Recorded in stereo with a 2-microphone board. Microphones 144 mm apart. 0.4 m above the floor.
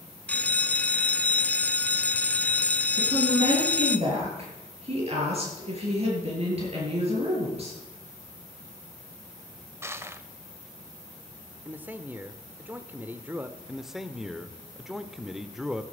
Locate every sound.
0.3 s a bell: 10° left (ahead or behind), 0.6 m
3.0 s a woman speaking: 45° right (ahead or behind), 6 m
9.8 s crushing: 20° right (ahead or behind), 0.8 m
11.7 s a man speaking: 15° right (ahead or behind), 0.8 m
13.7 s a man speaking: 5° right (ahead or behind), 0.8 m